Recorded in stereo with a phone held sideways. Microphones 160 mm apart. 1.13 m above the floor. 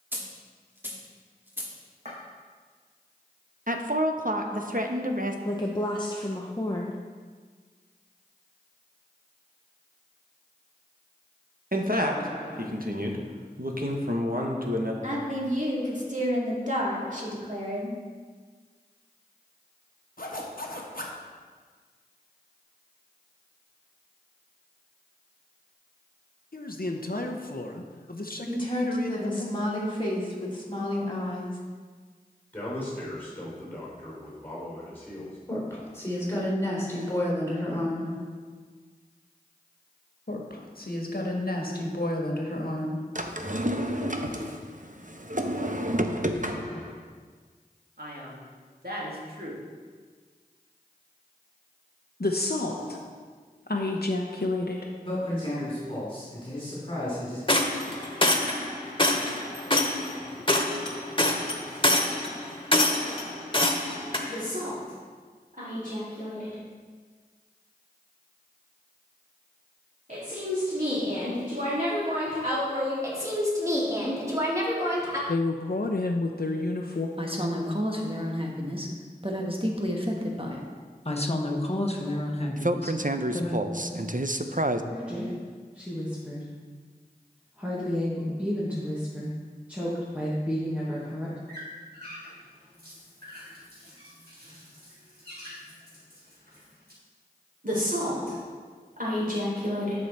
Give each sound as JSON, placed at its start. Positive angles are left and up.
{"t": 0.1, "sound": "a dropped coin", "side_deg": -10, "distance_m": 1.2}
{"t": 2.0, "sound": "footsteps", "side_deg": -45, "distance_m": 4.0}
{"t": 3.7, "sound": "a woman speaking", "side_deg": -60, "distance_m": 0.9}
{"t": 5.5, "sound": "a woman speaking", "side_deg": 30, "distance_m": 0.7}
{"t": 11.7, "sound": "a man speaking", "side_deg": -65, "distance_m": 1.3}
{"t": 15.0, "sound": "a woman speaking", "side_deg": -50, "distance_m": 2.0}
{"t": 20.2, "sound": "a zipper", "side_deg": 60, "distance_m": 1.2}
{"t": 26.5, "sound": "a man speaking", "side_deg": 65, "distance_m": 0.8}
{"t": 28.5, "sound": "a woman speaking", "side_deg": 30, "distance_m": 2.0}
{"t": 32.5, "sound": "a man speaking", "side_deg": 15, "distance_m": 4.0}
{"t": 35.5, "sound": "a woman speaking", "side_deg": 15, "distance_m": 3.5}
{"t": 40.3, "sound": "a woman speaking", "side_deg": 70, "distance_m": 1.4}
{"t": 43.1, "sound": "a drawer", "side_deg": -55, "distance_m": 0.6}
{"t": 48.0, "sound": "a man speaking", "side_deg": -75, "distance_m": 2.0}
{"t": 52.2, "sound": "a woman speaking", "side_deg": 75, "distance_m": 0.7}
{"t": 55.0, "sound": "a man speaking", "side_deg": 35, "distance_m": 3.0}
{"t": 57.5, "sound": "a rattle", "side_deg": 35, "distance_m": 1.0}
{"t": 64.3, "sound": "a woman speaking", "side_deg": -55, "distance_m": 4.0}
{"t": 70.1, "sound": "a woman speaking", "side_deg": -55, "distance_m": 3.0}
{"t": 73.0, "sound": "a woman speaking", "side_deg": -20, "distance_m": 2.5}
{"t": 75.3, "sound": "a woman speaking", "side_deg": 70, "distance_m": 0.5}
{"t": 77.2, "sound": "a woman speaking", "side_deg": -35, "distance_m": 1.2}
{"t": 81.0, "sound": "a woman speaking", "side_deg": 40, "distance_m": 1.2}
{"t": 82.6, "sound": "a man speaking", "side_deg": -55, "distance_m": 0.5}
{"t": 84.9, "sound": "a woman speaking", "side_deg": -10, "distance_m": 1.6}
{"t": 91.5, "sound": "a squeak", "side_deg": -80, "distance_m": 3.5}
{"t": 97.6, "sound": "a woman speaking", "side_deg": -60, "distance_m": 3.0}